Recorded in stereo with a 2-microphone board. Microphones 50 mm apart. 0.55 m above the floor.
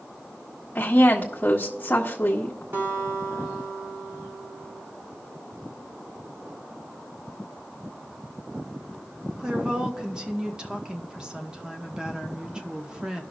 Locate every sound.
0.8 s a woman speaking: 30° left (ahead or behind), 1.3 m
2.7 s a guitar: 55° right (ahead or behind), 2 m
9.4 s a woman speaking: 15° right (ahead or behind), 1.0 m